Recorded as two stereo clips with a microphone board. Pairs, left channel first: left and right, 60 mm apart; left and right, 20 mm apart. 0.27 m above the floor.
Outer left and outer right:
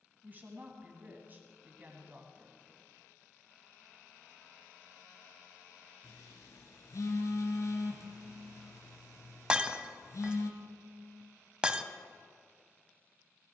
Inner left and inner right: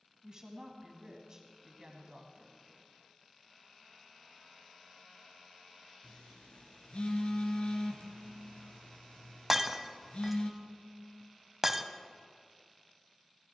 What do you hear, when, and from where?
0.2 s a woman speaking: 30° right (ahead or behind), 2 m
6.0 s a phone buzzing: 60° left (ahead or behind), 1.6 m
9.5 s breaking glass: 15° right (ahead or behind), 0.6 m